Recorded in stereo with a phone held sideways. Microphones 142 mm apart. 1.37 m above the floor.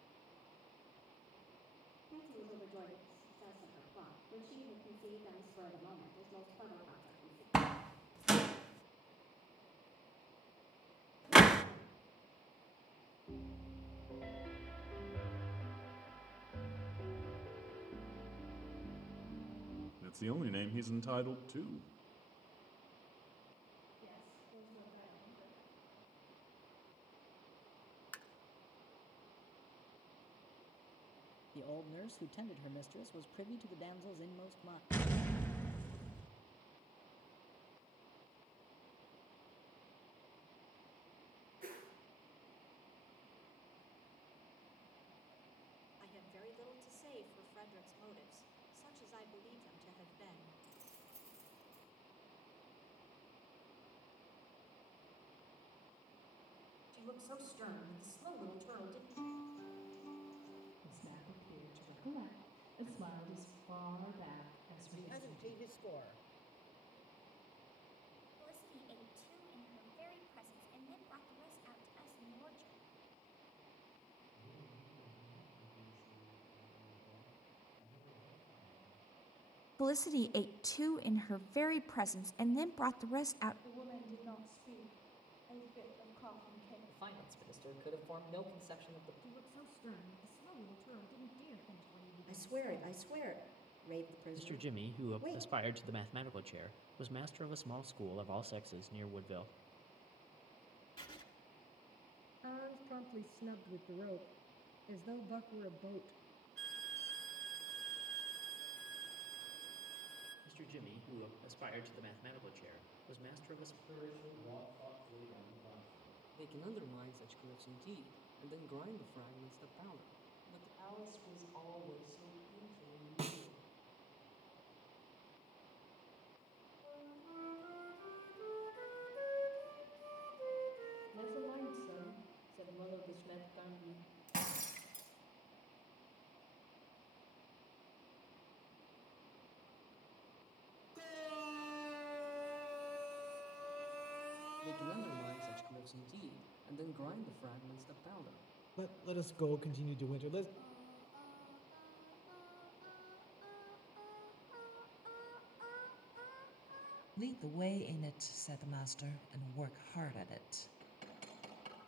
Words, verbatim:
Nancy was overjoyed at the success of her plot. When she had conceived on the spur of the moment, as most clever plots are conceived. It's the only name he's entitled to. Yes, there's no title. The old nurse who tended her mistress was privy to the damsel's inmost mind. I had very little to say for Frederick's motives, such as I believe them to have been. She looked so stern that the slow little turtle didn't. Miss Mapp appeared to recollect and smiled as far back as we hasn't paid his score. Felicity ate two in her very presence and then brought the rest out to us in the orchard. Felicity ate two in her very presence and then brought the rest out. The woman did not speak. A fit of coughing came. The finance minister could have formed no conception of the. He looked so stern that the slow little turtle didn't dare finish what he began. I swear it, I swear it, raved the prisoner. Mister Jimmy, who Wait. aspired to the mathematical chair, was master of a small school of all sexes near Woodville. Arms promptly snubbed with the rope, as though Buck were a boat. Mister Jimmy, who aspired to the mathematical chair, was master of a spiritual walk thoughtfully down the line. They can undermine such cliffs indeed, and then grind the fragments to powder. But Alice was always so painfully new. Nice aligned, son, said one of the Smith family. They can undermine such cliffs indeed, and then grind the fragments to powder. Let, let us go, continue to winter. Let Lead the way in it, said the master, and work hard at it.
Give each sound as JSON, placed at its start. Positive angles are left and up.
{"t": 2.1, "sound": "a woman speaking", "side_deg": -15, "distance_m": 5.0}
{"t": 7.5, "sound": "a door slam", "side_deg": -5, "distance_m": 0.9}
{"t": 13.3, "sound": "a piano", "side_deg": 5, "distance_m": 0.9}
{"t": 20.0, "sound": "a man speaking", "side_deg": -20, "distance_m": 0.8}
{"t": 24.0, "sound": "a woman speaking", "side_deg": -85, "distance_m": 5.0}
{"t": 28.1, "sound": "tapping", "side_deg": 10, "distance_m": 0.6}
{"t": 31.6, "sound": "a man speaking", "side_deg": 40, "distance_m": 0.5}
{"t": 34.9, "sound": "an explosion", "side_deg": 15, "distance_m": 2.0}
{"t": 41.6, "sound": "a whoosh", "side_deg": -75, "distance_m": 4.0}
{"t": 46.0, "sound": "a woman speaking", "side_deg": 0, "distance_m": 3.5}
{"t": 50.6, "sound": "keys jangling", "side_deg": -20, "distance_m": 8.5}
{"t": 56.9, "sound": "a woman speaking", "side_deg": -30, "distance_m": 7.0}
{"t": 59.1, "sound": "a guitar", "side_deg": 20, "distance_m": 2.5}
{"t": 60.8, "sound": "a woman speaking", "side_deg": -45, "distance_m": 2.5}
{"t": 64.9, "sound": "a man speaking", "side_deg": 65, "distance_m": 0.8}
{"t": 68.4, "sound": "a woman speaking", "side_deg": -10, "distance_m": 3.5}
{"t": 74.3, "sound": "a man speaking", "side_deg": -55, "distance_m": 8.0}
{"t": 79.8, "sound": "a woman speaking", "side_deg": 25, "distance_m": 0.5}
{"t": 83.6, "sound": "a woman speaking", "side_deg": 5, "distance_m": 3.5}
{"t": 86.9, "sound": "a man speaking", "side_deg": -35, "distance_m": 4.0}
{"t": 89.2, "sound": "a woman speaking", "side_deg": 30, "distance_m": 1.9}
{"t": 92.3, "sound": "a woman speaking", "side_deg": -75, "distance_m": 2.5}
{"t": 94.4, "sound": "a man speaking", "side_deg": -40, "distance_m": 0.7}
{"t": 101.0, "sound": "writing", "side_deg": 30, "distance_m": 2.0}
{"t": 102.4, "sound": "a woman speaking", "side_deg": -75, "distance_m": 0.9}
{"t": 106.6, "sound": "a violin", "side_deg": 0, "distance_m": 4.0}
{"t": 110.5, "sound": "a man speaking", "side_deg": -75, "distance_m": 2.5}
{"t": 113.9, "sound": "a man speaking", "side_deg": -35, "distance_m": 9.0}
{"t": 116.3, "sound": "a man speaking", "side_deg": -40, "distance_m": 1.8}
{"t": 120.8, "sound": "a woman speaking", "side_deg": -10, "distance_m": 8.0}
{"t": 123.2, "sound": "a snare drum", "side_deg": -45, "distance_m": 0.6}
{"t": 126.8, "sound": "a flute", "side_deg": -25, "distance_m": 5.5}
{"t": 131.1, "sound": "a woman speaking", "side_deg": -50, "distance_m": 3.5}
{"t": 134.3, "sound": "breaking glass", "side_deg": -70, "distance_m": 5.5}
{"t": 140.9, "sound": "a shout", "side_deg": -5, "distance_m": 4.5}
{"t": 144.6, "sound": "a man speaking", "side_deg": -30, "distance_m": 2.5}
{"t": 148.8, "sound": "a man speaking", "side_deg": 40, "distance_m": 0.9}
{"t": 150.6, "sound": "singing", "side_deg": -70, "distance_m": 1.6}
{"t": 157.2, "sound": "a woman speaking", "side_deg": 80, "distance_m": 0.8}
{"t": 160.8, "sound": "hammering", "side_deg": -60, "distance_m": 6.5}